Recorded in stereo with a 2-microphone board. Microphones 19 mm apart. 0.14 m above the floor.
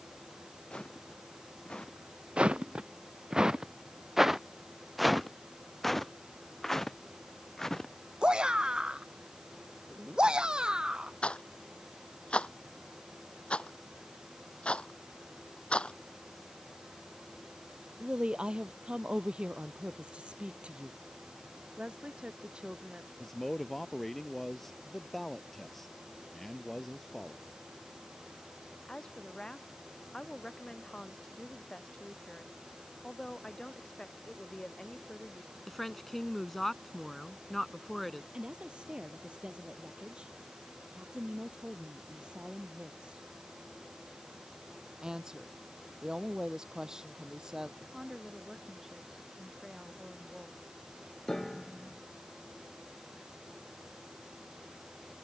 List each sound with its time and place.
0.7 s footsteps: 65° left (ahead or behind); by 2.1 s 55° left (ahead or behind)
2.4 s footsteps: 65° right (ahead or behind); by 7.9 s 25° left (ahead or behind)
8.2 s a shout: 50° right (ahead or behind)
11.2 s a rattle: 70° left (ahead or behind)
18.0 s a woman speaking: 65° right (ahead or behind)
21.8 s a woman speaking: 55° right (ahead or behind)
23.2 s a man speaking: 15° left (ahead or behind)
28.9 s a woman speaking: 35° left (ahead or behind)
35.7 s a woman speaking: 10° left (ahead or behind)
38.3 s a woman speaking: 60° right (ahead or behind)
45.0 s a woman speaking: 30° right (ahead or behind)
47.8 s a woman speaking: 10° right (ahead or behind)
51.3 s a piano: 25° left (ahead or behind)